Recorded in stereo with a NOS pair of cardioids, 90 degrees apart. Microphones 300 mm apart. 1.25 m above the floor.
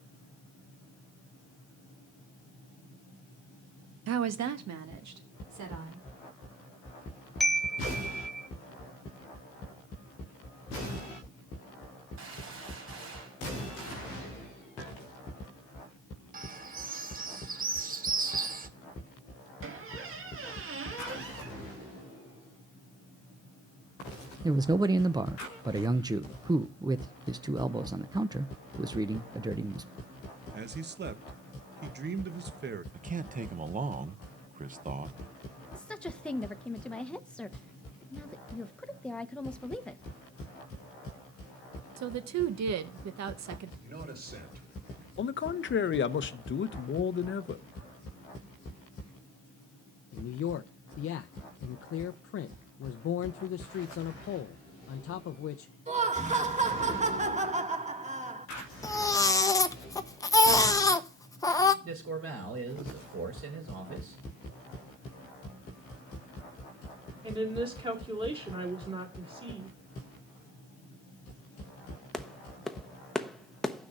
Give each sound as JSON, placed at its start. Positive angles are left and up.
{"t": 4.1, "sound": "a woman speaking", "azimuth_deg": -55, "distance_m": 0.7}
{"t": 7.4, "sound": "a chime", "azimuth_deg": 0, "distance_m": 1.0}
{"t": 12.2, "sound": "a gunshot", "azimuth_deg": -60, "distance_m": 4.0}
{"t": 16.3, "sound": "a bird", "azimuth_deg": -30, "distance_m": 0.9}
{"t": 19.6, "sound": "a squeak", "azimuth_deg": -45, "distance_m": 1.8}
{"t": 24.4, "sound": "a man speaking", "azimuth_deg": -15, "distance_m": 0.5}
{"t": 30.5, "sound": "a man speaking", "azimuth_deg": -35, "distance_m": 0.9}
{"t": 32.9, "sound": "a man speaking", "azimuth_deg": -25, "distance_m": 0.7}
{"t": 35.7, "sound": "a woman speaking", "azimuth_deg": 5, "distance_m": 0.9}
{"t": 42.0, "sound": "a woman speaking", "azimuth_deg": -60, "distance_m": 1.0}
{"t": 43.8, "sound": "a man speaking", "azimuth_deg": -30, "distance_m": 3.5}
{"t": 45.2, "sound": "a man speaking", "azimuth_deg": 40, "distance_m": 0.8}
{"t": 50.1, "sound": "a man speaking", "azimuth_deg": 50, "distance_m": 0.6}
{"t": 55.9, "sound": "laughter", "azimuth_deg": -25, "distance_m": 1.9}
{"t": 58.8, "sound": "a baby crying", "azimuth_deg": 10, "distance_m": 0.8}
{"t": 61.8, "sound": "a man speaking", "azimuth_deg": -50, "distance_m": 4.0}
{"t": 67.2, "sound": "a woman speaking", "azimuth_deg": -20, "distance_m": 2.5}
{"t": 72.1, "sound": "a clap", "azimuth_deg": 0, "distance_m": 0.9}